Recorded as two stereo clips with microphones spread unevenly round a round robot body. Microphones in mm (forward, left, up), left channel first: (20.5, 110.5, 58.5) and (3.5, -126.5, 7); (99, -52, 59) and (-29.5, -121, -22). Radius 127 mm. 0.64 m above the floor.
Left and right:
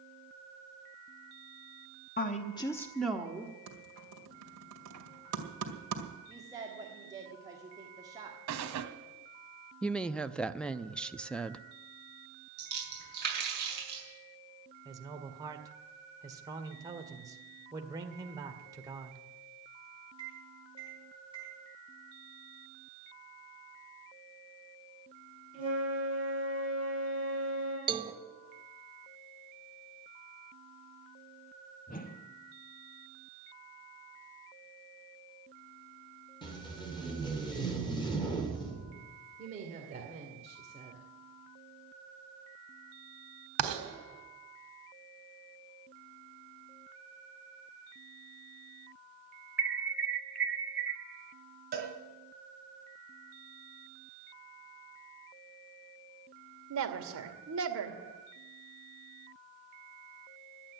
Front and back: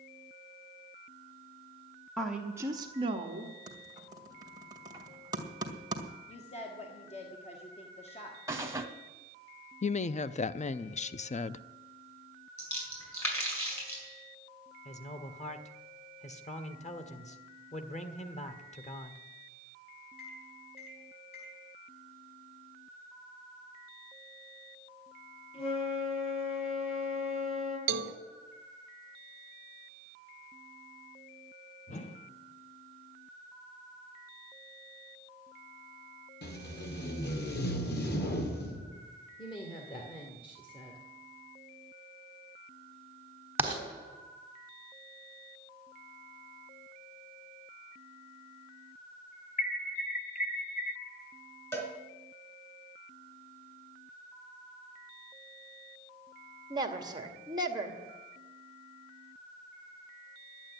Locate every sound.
2.2 s a woman speaking: 140° left, 0.8 m; by 3.5 s 170° right, 1.4 m
3.7 s typing on a keyboard: 95° right, 2 m
6.3 s a woman speaking: 35° right, 1.8 m
8.5 s breathing: 75° right, 1.7 m
9.8 s a woman speaking: 25° right, 0.5 m
12.6 s a splash: 45° right, 7 m
14.8 s a man speaking: 25° right, 1.8 m
20.2 s a microwave: 15° left, 4 m
25.5 s a flute: 20° right, 9 m
27.9 s a cowbell: 170° right, 0.7 m
31.9 s a whoosh: 80° left, 1.1 m
36.4 s tape being pulled: 10° left, 2.5 m
39.4 s a woman speaking: 40° right, 2 m
43.6 s writing: 80° right, 3.5 m
49.6 s an alarm: 20° right, 2 m
51.7 s a cowbell: 40° right, 4 m
56.7 s a woman speaking: 105° right, 2 m